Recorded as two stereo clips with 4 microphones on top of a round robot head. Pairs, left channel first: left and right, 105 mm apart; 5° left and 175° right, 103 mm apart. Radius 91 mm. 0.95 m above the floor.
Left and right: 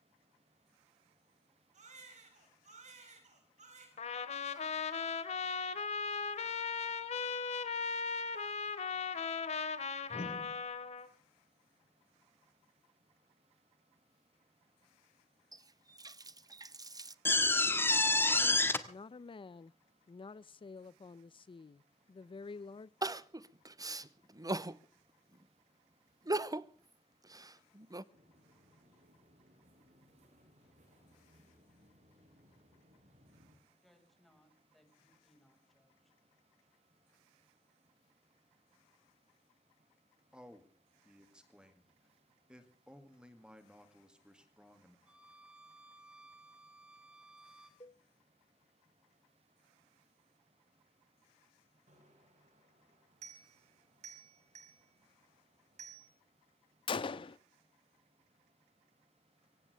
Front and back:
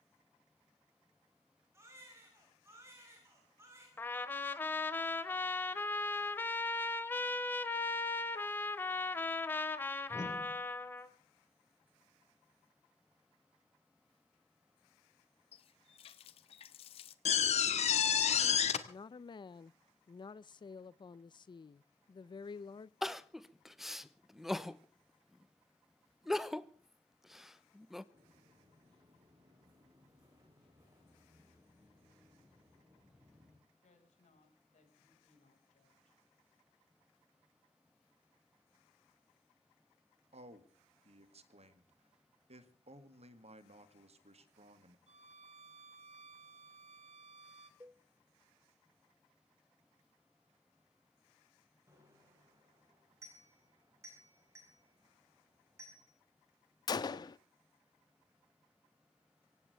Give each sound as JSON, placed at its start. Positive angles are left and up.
{"t": 1.7, "sound": "a baby crying", "azimuth_deg": -105, "distance_m": 5.5}
{"t": 4.0, "sound": "a trumpet", "azimuth_deg": 75, "distance_m": 1.3}
{"t": 10.1, "sound": "a whoosh", "azimuth_deg": 70, "distance_m": 6.5}
{"t": 15.5, "sound": "a running tap", "azimuth_deg": -35, "distance_m": 0.8}
{"t": 17.2, "sound": "a door slam", "azimuth_deg": 20, "distance_m": 1.6}
{"t": 18.9, "sound": "a woman speaking", "azimuth_deg": 50, "distance_m": 0.5}
{"t": 23.0, "sound": "crying", "azimuth_deg": -90, "distance_m": 0.8}
{"t": 28.1, "sound": "footsteps", "azimuth_deg": -115, "distance_m": 5.5}
{"t": 33.8, "sound": "a woman speaking", "azimuth_deg": 0, "distance_m": 5.5}
{"t": 40.3, "sound": "a man speaking", "azimuth_deg": -175, "distance_m": 2.0}
{"t": 45.1, "sound": "a violin", "azimuth_deg": -170, "distance_m": 1.8}
{"t": 47.8, "sound": "a cowbell", "azimuth_deg": 120, "distance_m": 0.6}
{"t": 51.9, "sound": "a bicycle bell", "azimuth_deg": -105, "distance_m": 5.0}
{"t": 56.9, "sound": "a gunshot", "azimuth_deg": 55, "distance_m": 0.6}